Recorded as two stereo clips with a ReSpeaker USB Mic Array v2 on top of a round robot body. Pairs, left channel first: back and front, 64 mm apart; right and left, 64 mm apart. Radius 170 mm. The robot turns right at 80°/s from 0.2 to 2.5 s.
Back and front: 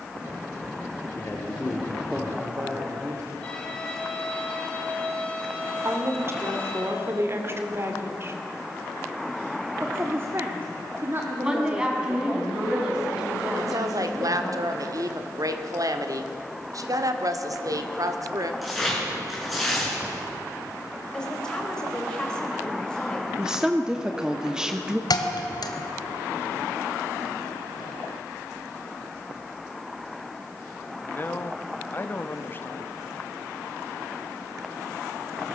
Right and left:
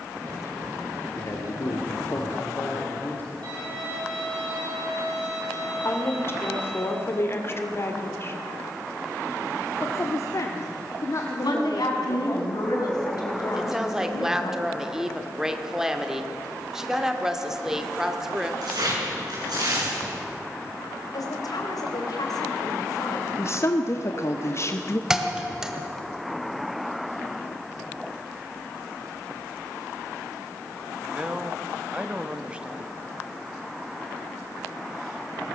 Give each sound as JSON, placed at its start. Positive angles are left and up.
{"t": 1.1, "sound": "a man speaking", "azimuth_deg": -140, "distance_m": 2.5}
{"t": 3.4, "sound": "a violin", "azimuth_deg": 105, "distance_m": 8.5}
{"t": 5.8, "sound": "a woman speaking", "azimuth_deg": -45, "distance_m": 2.5}
{"t": 9.8, "sound": "a woman speaking", "azimuth_deg": -50, "distance_m": 1.6}
{"t": 11.4, "sound": "a woman speaking", "azimuth_deg": -75, "distance_m": 4.5}
{"t": 13.6, "sound": "a woman speaking", "azimuth_deg": 10, "distance_m": 1.9}
{"t": 18.6, "sound": "tearing paper", "azimuth_deg": 90, "distance_m": 7.5}
{"t": 21.1, "sound": "a woman speaking", "azimuth_deg": -100, "distance_m": 3.5}
{"t": 23.4, "sound": "a woman speaking", "azimuth_deg": -75, "distance_m": 1.3}
{"t": 25.1, "sound": "a thud", "azimuth_deg": 170, "distance_m": 1.6}
{"t": 31.1, "sound": "a man speaking", "azimuth_deg": 155, "distance_m": 1.5}